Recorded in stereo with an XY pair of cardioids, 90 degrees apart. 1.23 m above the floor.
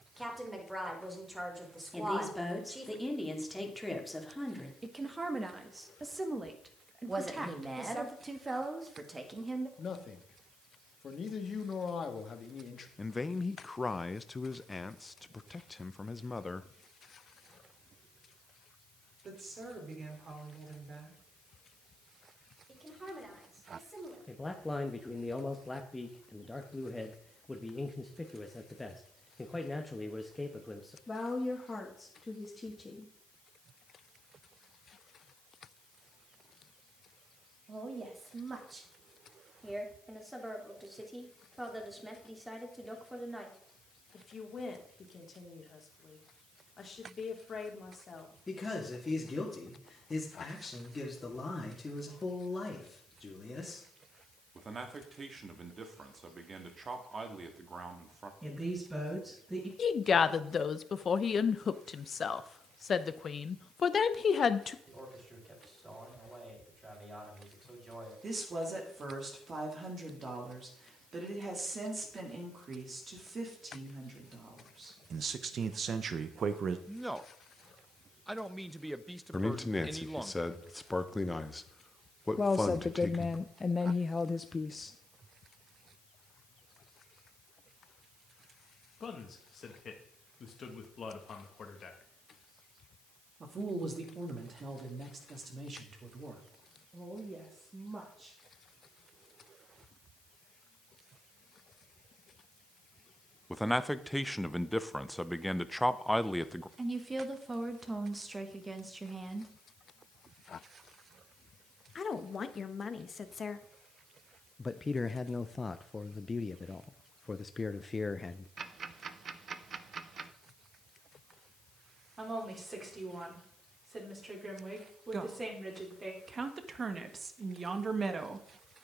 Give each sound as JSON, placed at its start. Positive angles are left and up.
{"t": 0.2, "sound": "a woman speaking", "azimuth_deg": -15, "distance_m": 4.0}
{"t": 1.9, "sound": "a woman speaking", "azimuth_deg": 5, "distance_m": 2.5}
{"t": 4.8, "sound": "a woman speaking", "azimuth_deg": -25, "distance_m": 1.5}
{"t": 7.1, "sound": "a woman speaking", "azimuth_deg": -30, "distance_m": 2.0}
{"t": 9.8, "sound": "a man speaking", "azimuth_deg": 50, "distance_m": 1.6}
{"t": 13.0, "sound": "a man speaking", "azimuth_deg": 25, "distance_m": 0.5}
{"t": 19.2, "sound": "a woman speaking", "azimuth_deg": -55, "distance_m": 3.5}
{"t": 22.7, "sound": "a woman speaking", "azimuth_deg": -35, "distance_m": 5.0}
{"t": 24.3, "sound": "a man speaking", "azimuth_deg": 15, "distance_m": 1.1}
{"t": 31.1, "sound": "a woman speaking", "azimuth_deg": 25, "distance_m": 2.5}
{"t": 37.7, "sound": "a woman speaking", "azimuth_deg": -45, "distance_m": 2.5}
{"t": 39.6, "sound": "a woman speaking", "azimuth_deg": -15, "distance_m": 3.0}
{"t": 44.1, "sound": "a woman speaking", "azimuth_deg": 45, "distance_m": 2.5}
{"t": 48.5, "sound": "a man speaking", "azimuth_deg": 30, "distance_m": 2.5}
{"t": 54.5, "sound": "a man speaking", "azimuth_deg": -45, "distance_m": 2.0}
{"t": 58.4, "sound": "a woman speaking", "azimuth_deg": -15, "distance_m": 5.5}
{"t": 59.8, "sound": "a woman speaking", "azimuth_deg": 45, "distance_m": 0.8}
{"t": 64.8, "sound": "a man speaking", "azimuth_deg": -25, "distance_m": 5.5}
{"t": 68.2, "sound": "a woman speaking", "azimuth_deg": -45, "distance_m": 2.5}
{"t": 75.1, "sound": "a man speaking", "azimuth_deg": -55, "distance_m": 0.9}
{"t": 76.9, "sound": "a man speaking", "azimuth_deg": -10, "distance_m": 0.8}
{"t": 79.3, "sound": "a man speaking", "azimuth_deg": 15, "distance_m": 1.1}
{"t": 82.4, "sound": "a woman speaking", "azimuth_deg": 30, "distance_m": 0.5}
{"t": 89.0, "sound": "a man speaking", "azimuth_deg": 50, "distance_m": 1.8}
{"t": 93.4, "sound": "a man speaking", "azimuth_deg": -50, "distance_m": 2.5}
{"t": 96.9, "sound": "a woman speaking", "azimuth_deg": -30, "distance_m": 2.5}
{"t": 103.5, "sound": "a man speaking", "azimuth_deg": 0, "distance_m": 0.7}
{"t": 106.8, "sound": "a woman speaking", "azimuth_deg": -25, "distance_m": 1.6}
{"t": 112.0, "sound": "a woman speaking", "azimuth_deg": 45, "distance_m": 1.1}
{"t": 114.6, "sound": "a man speaking", "azimuth_deg": 25, "distance_m": 0.5}
{"t": 118.6, "sound": "ticking", "azimuth_deg": -50, "distance_m": 0.7}
{"t": 122.2, "sound": "a woman speaking", "azimuth_deg": -40, "distance_m": 4.5}
{"t": 125.1, "sound": "a woman speaking", "azimuth_deg": -45, "distance_m": 1.3}